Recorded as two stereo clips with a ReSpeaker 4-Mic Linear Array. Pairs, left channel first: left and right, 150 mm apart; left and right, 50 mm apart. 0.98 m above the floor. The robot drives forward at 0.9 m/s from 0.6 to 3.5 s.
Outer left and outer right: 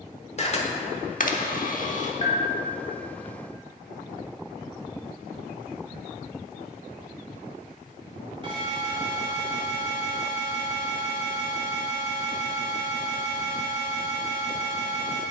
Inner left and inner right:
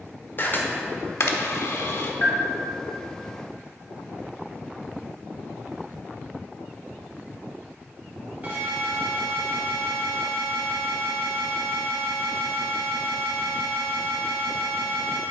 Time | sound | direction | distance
0.4 | a camera shutter | 45° left (ahead or behind) | 1.3 m
2.2 | a bell | 45° left (ahead or behind) | 1.7 m
8.4 | an alarm | 35° right (ahead or behind) | 3.5 m